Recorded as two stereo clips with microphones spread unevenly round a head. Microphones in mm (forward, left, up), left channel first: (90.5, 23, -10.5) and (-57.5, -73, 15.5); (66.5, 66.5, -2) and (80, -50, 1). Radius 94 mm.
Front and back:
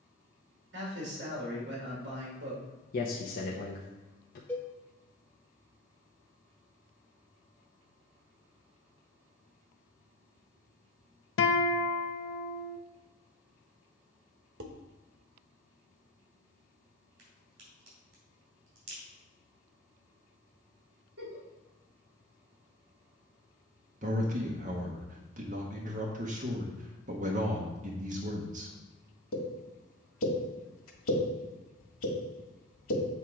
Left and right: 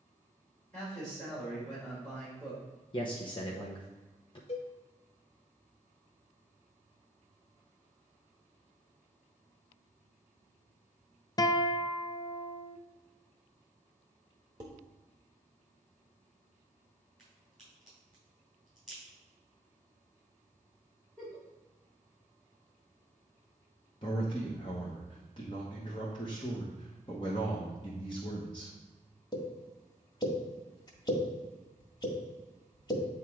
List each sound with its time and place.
0.7 s a man speaking: straight behind, 2.5 m
2.9 s a man speaking: 60° left, 0.9 m
4.5 s a cowbell: 120° left, 1.1 m
11.4 s a guitar: 40° left, 0.6 m
14.6 s dishes clattering: 150° right, 1.0 m
17.2 s a crack: 170° right, 3.5 m
21.2 s a giggle: 175° left, 3 m
24.0 s a man speaking: 160° left, 0.9 m
29.3 s a pop: 45° left, 1.8 m